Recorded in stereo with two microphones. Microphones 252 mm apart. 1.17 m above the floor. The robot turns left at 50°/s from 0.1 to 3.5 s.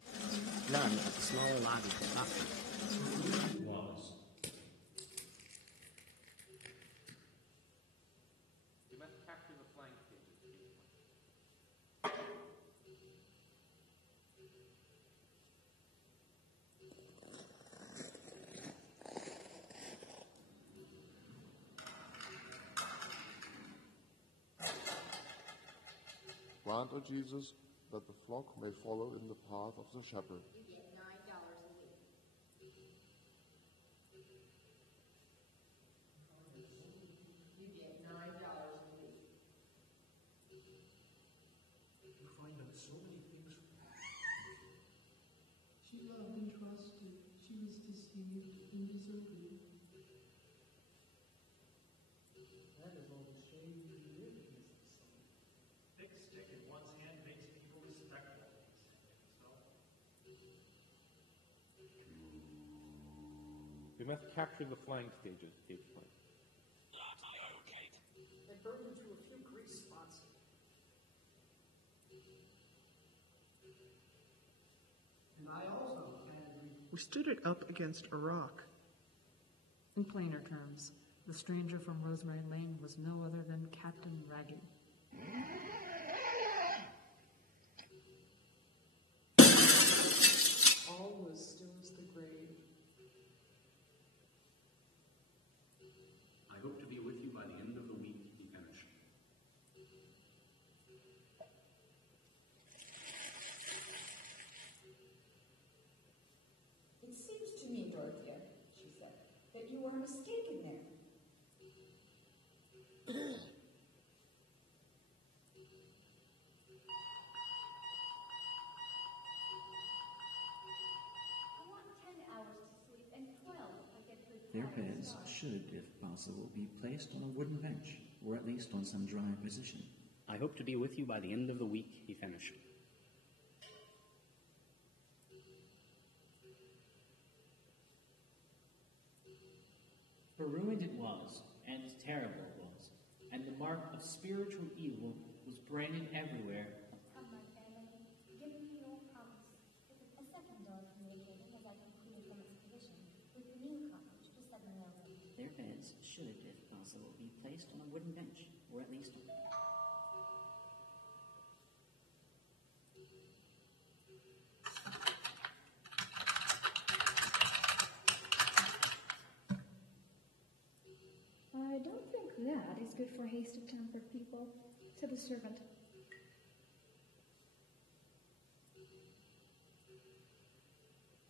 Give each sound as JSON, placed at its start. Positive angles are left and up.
{"t": 0.7, "sound": "a man speaking", "azimuth_deg": -10, "distance_m": 0.6}
{"t": 3.0, "sound": "a man speaking", "side_deg": 70, "distance_m": 6.0}
{"t": 4.4, "sound": "crushing", "side_deg": -30, "distance_m": 3.0}
{"t": 8.9, "sound": "a man speaking", "side_deg": 5, "distance_m": 3.0}
{"t": 12.0, "sound": "a snare drum", "side_deg": -10, "distance_m": 8.0}
{"t": 16.9, "sound": "footsteps", "side_deg": 20, "distance_m": 1.2}
{"t": 20.4, "sound": "a dropped coin", "side_deg": -80, "distance_m": 5.0}
{"t": 24.6, "sound": "a rattle", "side_deg": 10, "distance_m": 3.0}
{"t": 26.6, "sound": "a man speaking", "side_deg": 20, "distance_m": 0.6}
{"t": 30.5, "sound": "a woman speaking", "side_deg": 80, "distance_m": 3.5}
{"t": 36.1, "sound": "a man speaking", "side_deg": -30, "distance_m": 8.5}
{"t": 37.6, "sound": "a woman speaking", "side_deg": -65, "distance_m": 8.0}
{"t": 42.2, "sound": "a man speaking", "side_deg": 80, "distance_m": 4.0}
{"t": 43.7, "sound": "a cat meowing", "side_deg": -40, "distance_m": 1.3}
{"t": 45.8, "sound": "a woman speaking", "side_deg": 85, "distance_m": 5.5}
{"t": 52.8, "sound": "a woman speaking", "side_deg": 15, "distance_m": 4.0}
{"t": 56.0, "sound": "a man speaking", "side_deg": -80, "distance_m": 9.5}
{"t": 62.0, "sound": "singing", "side_deg": -20, "distance_m": 6.0}
{"t": 64.0, "sound": "a man speaking", "side_deg": 30, "distance_m": 0.6}
{"t": 66.9, "sound": "whispering", "side_deg": -25, "distance_m": 0.6}
{"t": 68.5, "sound": "a woman speaking", "side_deg": 15, "distance_m": 5.0}
{"t": 75.4, "sound": "a man speaking", "side_deg": -85, "distance_m": 6.5}
{"t": 76.9, "sound": "a woman speaking", "side_deg": -60, "distance_m": 0.7}
{"t": 80.0, "sound": "a woman speaking", "side_deg": 70, "distance_m": 0.9}
{"t": 85.1, "sound": "a zipper", "side_deg": -35, "distance_m": 0.6}
{"t": 89.4, "sound": "breaking glass", "side_deg": 55, "distance_m": 1.2}
{"t": 90.8, "sound": "a woman speaking", "side_deg": 15, "distance_m": 3.5}
{"t": 96.5, "sound": "a man speaking", "side_deg": 65, "distance_m": 4.0}
{"t": 101.4, "sound": "crumpling", "side_deg": -30, "distance_m": 1.5}
{"t": 107.0, "sound": "a woman speaking", "side_deg": 20, "distance_m": 5.0}
{"t": 113.1, "sound": "a cough", "side_deg": -15, "distance_m": 1.0}
{"t": 116.9, "sound": "an alarm clock", "side_deg": -70, "distance_m": 8.5}
{"t": 121.6, "sound": "a woman speaking", "side_deg": -10, "distance_m": 6.5}
{"t": 124.5, "sound": "a man speaking", "side_deg": -35, "distance_m": 1.4}
{"t": 130.3, "sound": "a man speaking", "side_deg": 30, "distance_m": 0.8}
{"t": 133.6, "sound": "a bell", "side_deg": -55, "distance_m": 6.5}
{"t": 140.4, "sound": "a man speaking", "side_deg": -35, "distance_m": 2.5}
{"t": 147.1, "sound": "a woman speaking", "side_deg": 5, "distance_m": 6.5}
{"t": 150.2, "sound": "a woman speaking", "side_deg": 15, "distance_m": 6.5}
{"t": 155.4, "sound": "a man speaking", "side_deg": -30, "distance_m": 2.0}
{"t": 159.3, "sound": "a chime", "side_deg": -40, "distance_m": 0.8}
{"t": 164.7, "sound": "typing on a keyboard", "side_deg": -70, "distance_m": 0.7}
{"t": 171.5, "sound": "a woman speaking", "side_deg": 35, "distance_m": 2.0}
{"t": 176.1, "sound": "tapping", "side_deg": 55, "distance_m": 2.5}